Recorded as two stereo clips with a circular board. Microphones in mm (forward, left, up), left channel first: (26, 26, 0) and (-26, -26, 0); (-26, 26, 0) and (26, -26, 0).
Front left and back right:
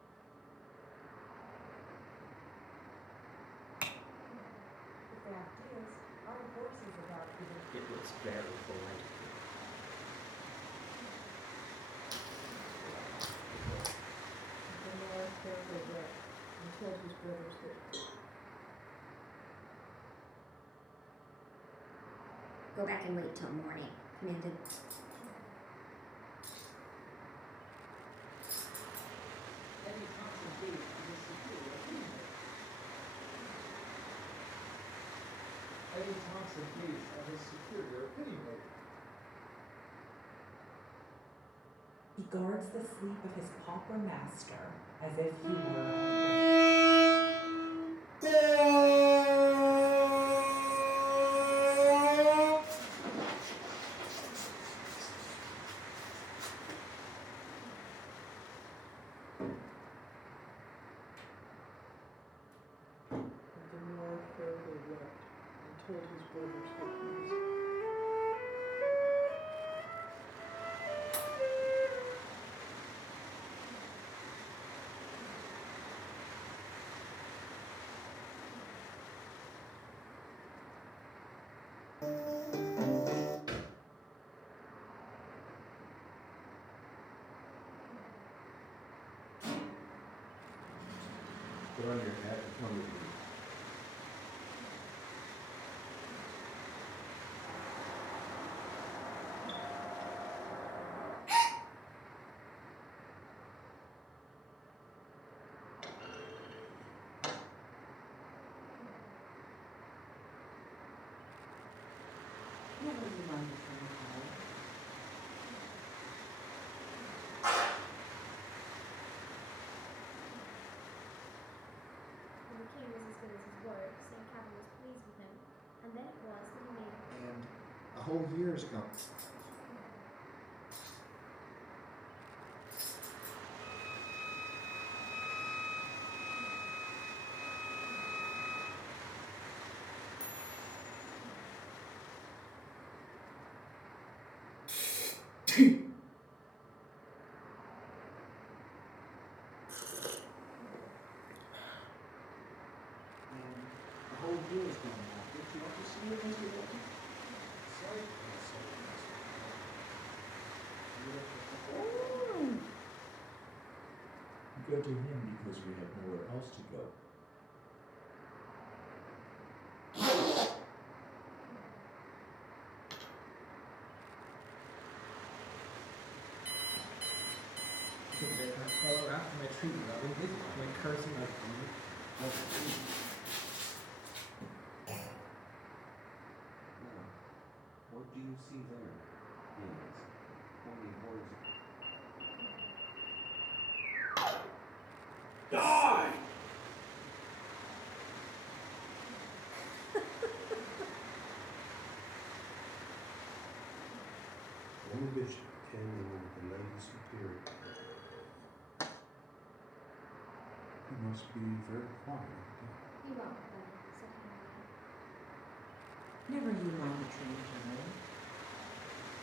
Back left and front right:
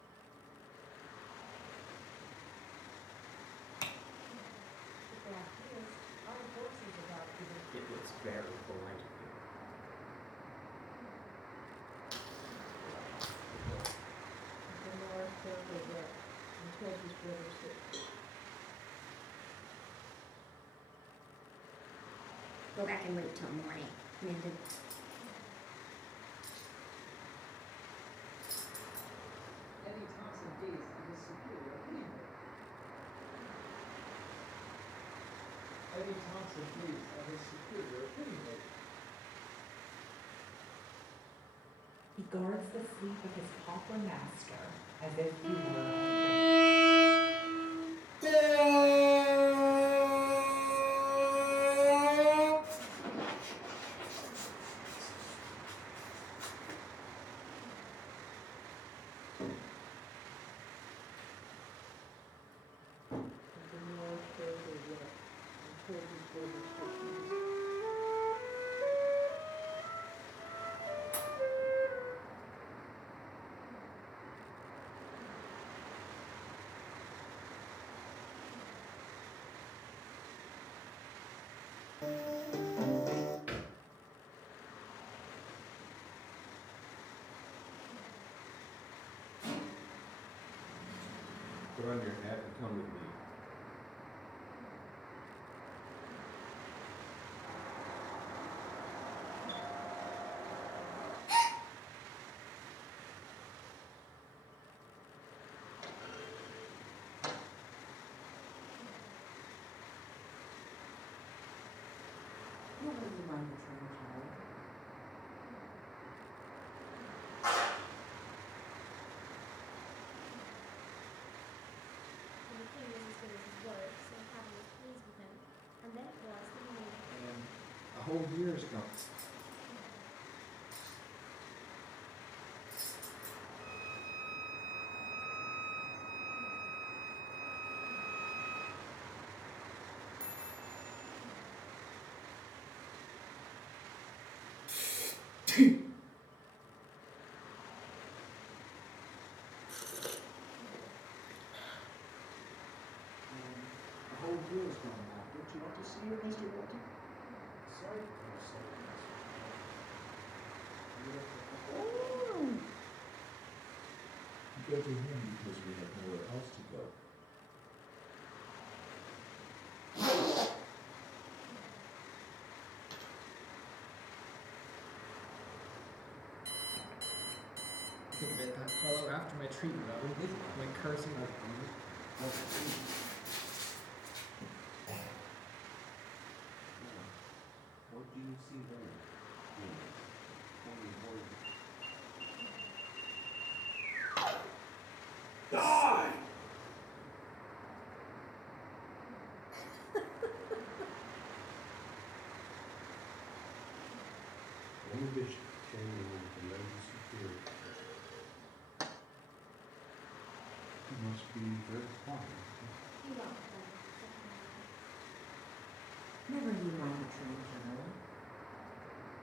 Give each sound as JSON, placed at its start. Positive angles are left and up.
{"t": 3.8, "sound": "typing on a keyboard", "azimuth_deg": 150, "distance_m": 0.9}
{"t": 5.1, "sound": "a woman speaking", "azimuth_deg": -85, "distance_m": 2.5}
{"t": 7.7, "sound": "a man speaking", "azimuth_deg": 175, "distance_m": 1.6}
{"t": 12.1, "sound": "chewing", "azimuth_deg": -145, "distance_m": 1.1}
{"t": 14.7, "sound": "a woman speaking", "azimuth_deg": 55, "distance_m": 1.2}
{"t": 17.9, "sound": "a cowbell", "azimuth_deg": -115, "distance_m": 1.9}
{"t": 22.8, "sound": "a woman speaking", "azimuth_deg": -125, "distance_m": 1.5}
{"t": 24.6, "sound": "keys jangling", "azimuth_deg": 155, "distance_m": 2.5}
{"t": 29.8, "sound": "a woman speaking", "azimuth_deg": 150, "distance_m": 3.5}
{"t": 35.9, "sound": "a woman speaking", "azimuth_deg": -170, "distance_m": 3.0}
{"t": 42.2, "sound": "a woman speaking", "azimuth_deg": -115, "distance_m": 2.5}
{"t": 45.4, "sound": "a violin", "azimuth_deg": -125, "distance_m": 1.1}
{"t": 48.2, "sound": "a shout", "azimuth_deg": -140, "distance_m": 1.9}
{"t": 52.6, "sound": "a squeak", "azimuth_deg": -165, "distance_m": 2.5}
{"t": 59.4, "sound": "a cupboard door", "azimuth_deg": 145, "distance_m": 2.5}
{"t": 63.5, "sound": "a woman speaking", "azimuth_deg": -85, "distance_m": 1.4}
{"t": 66.3, "sound": "a flute", "azimuth_deg": -40, "distance_m": 1.0}
{"t": 71.1, "sound": "a pop", "azimuth_deg": 120, "distance_m": 1.8}
{"t": 82.0, "sound": "a guitar", "azimuth_deg": 90, "distance_m": 1.3}
{"t": 83.5, "sound": "a thud", "azimuth_deg": -110, "distance_m": 1.6}
{"t": 89.4, "sound": "a rattle", "azimuth_deg": 170, "distance_m": 3.0}
{"t": 91.8, "sound": "a man speaking", "azimuth_deg": 85, "distance_m": 1.5}
{"t": 97.4, "sound": "a doorbell", "azimuth_deg": 135, "distance_m": 2.5}
{"t": 101.3, "sound": "a gasp", "azimuth_deg": 145, "distance_m": 3.0}
{"t": 105.8, "sound": "a clunk", "azimuth_deg": -65, "distance_m": 2.0}
{"t": 112.8, "sound": "a woman speaking", "azimuth_deg": -175, "distance_m": 3.5}
{"t": 117.4, "sound": "a clap", "azimuth_deg": 175, "distance_m": 3.5}
{"t": 122.5, "sound": "a woman speaking", "azimuth_deg": 40, "distance_m": 1.2}
{"t": 127.1, "sound": "a man speaking", "azimuth_deg": -65, "distance_m": 1.5}
{"t": 128.9, "sound": "keys jangling", "azimuth_deg": 150, "distance_m": 4.0}
{"t": 133.6, "sound": "a violin", "azimuth_deg": 150, "distance_m": 3.5}
{"t": 140.2, "sound": "a chime", "azimuth_deg": -150, "distance_m": 1.3}
{"t": 144.7, "sound": "breathing", "azimuth_deg": -10, "distance_m": 1.6}
{"t": 149.7, "sound": "a gasp", "azimuth_deg": -145, "distance_m": 0.6}
{"t": 153.3, "sound": "a man speaking", "azimuth_deg": 165, "distance_m": 4.0}
{"t": 155.3, "sound": "a man speaking", "azimuth_deg": -90, "distance_m": 2.0}
{"t": 157.6, "sound": "a man speaking", "azimuth_deg": -110, "distance_m": 2.5}
{"t": 161.7, "sound": "a cat meowing", "azimuth_deg": 50, "distance_m": 0.9}
{"t": 164.6, "sound": "a man speaking", "azimuth_deg": 0, "distance_m": 2.0}
{"t": 169.9, "sound": "a zipper", "azimuth_deg": 140, "distance_m": 2.5}
{"t": 172.9, "sound": "a dropped coin", "azimuth_deg": 135, "distance_m": 3.5}
{"t": 176.4, "sound": "an alarm clock", "azimuth_deg": -75, "distance_m": 0.7}
{"t": 178.1, "sound": "a man speaking", "azimuth_deg": 45, "distance_m": 1.1}
{"t": 180.2, "sound": "a man speaking", "azimuth_deg": 165, "distance_m": 3.5}
{"t": 182.2, "sound": "crumpling", "azimuth_deg": 150, "distance_m": 3.0}
{"t": 184.9, "sound": "a clunk", "azimuth_deg": 145, "distance_m": 3.5}
{"t": 186.8, "sound": "a man speaking", "azimuth_deg": 180, "distance_m": 4.0}
{"t": 191.4, "sound": "an alarm", "azimuth_deg": -170, "distance_m": 2.0}
{"t": 194.2, "sound": "a dropped coin", "azimuth_deg": -100, "distance_m": 2.0}
{"t": 195.5, "sound": "a shout", "azimuth_deg": 165, "distance_m": 2.5}
{"t": 199.5, "sound": "a giggle", "azimuth_deg": 165, "distance_m": 0.8}
{"t": 204.8, "sound": "a man speaking", "azimuth_deg": -110, "distance_m": 2.5}
{"t": 207.5, "sound": "a clunk", "azimuth_deg": -10, "distance_m": 0.6}
{"t": 210.9, "sound": "a man speaking", "azimuth_deg": -115, "distance_m": 2.0}
{"t": 213.0, "sound": "a woman speaking", "azimuth_deg": -120, "distance_m": 1.9}
{"t": 216.3, "sound": "a woman speaking", "azimuth_deg": -50, "distance_m": 1.3}